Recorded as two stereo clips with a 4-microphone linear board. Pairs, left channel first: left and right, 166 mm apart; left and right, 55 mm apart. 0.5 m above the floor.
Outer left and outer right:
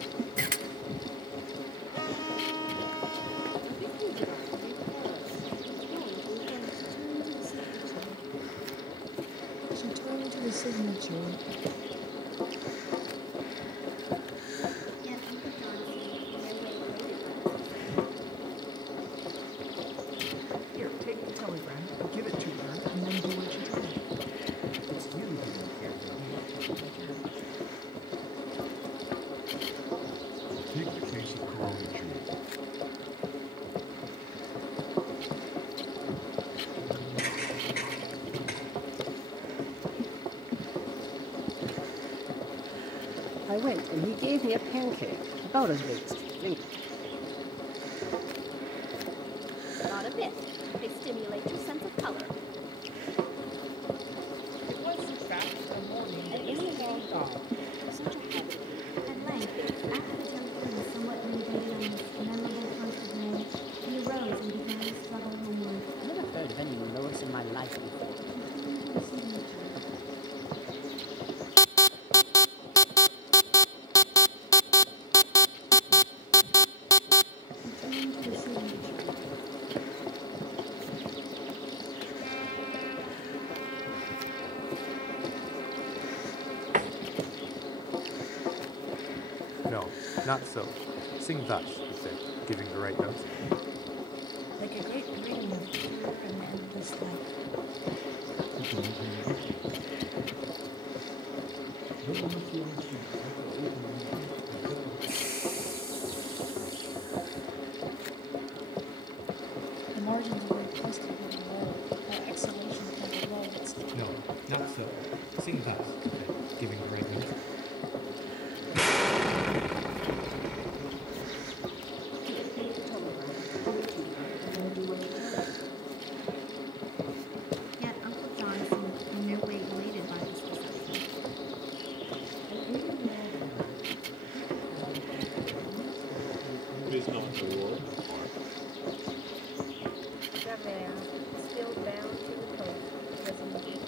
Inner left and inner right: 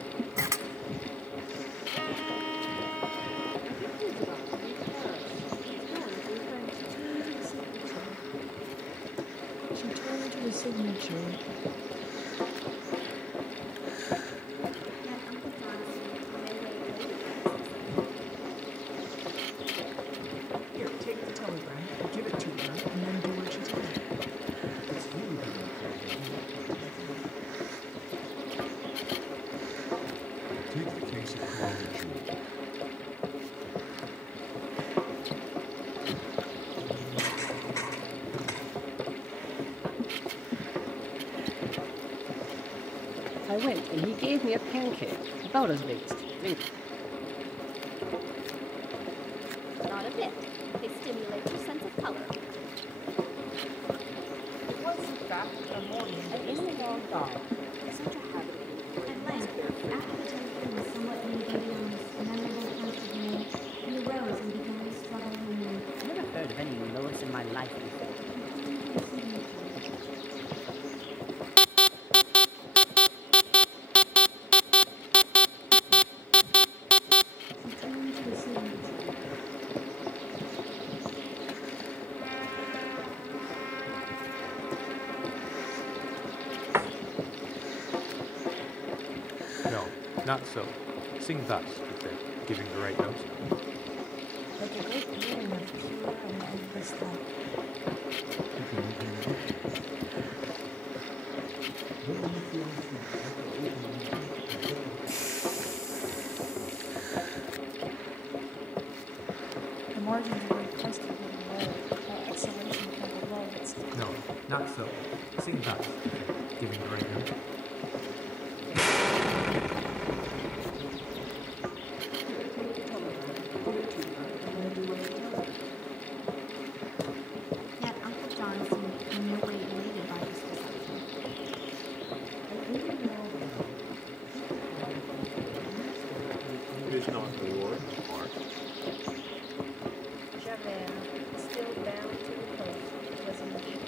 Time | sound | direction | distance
0.4 | a camera shutter | 60° right (ahead or behind) | 2 m
1.9 | a violin | 25° left (ahead or behind) | 1.3 m
3.7 | a woman speaking | 35° left (ahead or behind) | 1.8 m
6.7 | a woman speaking | 65° left (ahead or behind) | 4 m
9.8 | a woman speaking | 25° right (ahead or behind) | 2 m
15.0 | a woman speaking | 45° left (ahead or behind) | 7.5 m
20.8 | a woman speaking | 10° right (ahead or behind) | 3.5 m
24.9 | a man speaking | 75° left (ahead or behind) | 8.5 m
30.7 | a man speaking | 10° left (ahead or behind) | 5 m
36.8 | dishes clattering | 70° left (ahead or behind) | 5.5 m
43.5 | a man speaking | 20° right (ahead or behind) | 0.9 m
49.8 | a woman speaking | centre (ahead or behind) | 1.4 m
54.7 | a woman speaking | 65° left (ahead or behind) | 2.5 m
56.3 | a woman speaking | 45° right (ahead or behind) | 1.6 m
59.1 | a woman speaking | 10° right (ahead or behind) | 5 m
66.0 | a woman speaking | 25° left (ahead or behind) | 0.7 m
68.3 | a woman speaking | 30° left (ahead or behind) | 3 m
71.6 | an alarm | 20° left (ahead or behind) | 0.5 m
77.6 | a woman speaking | 40° left (ahead or behind) | 8.5 m
82.2 | a trumpet | 35° left (ahead or behind) | 9.5 m
86.7 | a door slam | 50° right (ahead or behind) | 1.0 m
89.7 | a man speaking | 15° left (ahead or behind) | 0.8 m
94.6 | a woman speaking | 65° left (ahead or behind) | 3.5 m
98.6 | a man speaking | 50° right (ahead or behind) | 5.5 m
102.0 | a man speaking | 5° left (ahead or behind) | 8 m
105.1 | a hiss | 75° left (ahead or behind) | 9.5 m
110.0 | a woman speaking | 45° left (ahead or behind) | 3 m
113.9 | a man speaking | 50° left (ahead or behind) | 5 m
118.7 | an explosion | centre (ahead or behind) | 0.9 m
122.3 | a woman speaking | 35° left (ahead or behind) | 4 m
127.8 | a woman speaking | 60° left (ahead or behind) | 4.5 m
132.5 | a woman speaking | 70° left (ahead or behind) | 8 m
136.9 | a man speaking | 50° right (ahead or behind) | 1.0 m
140.3 | a woman speaking | 10° right (ahead or behind) | 2 m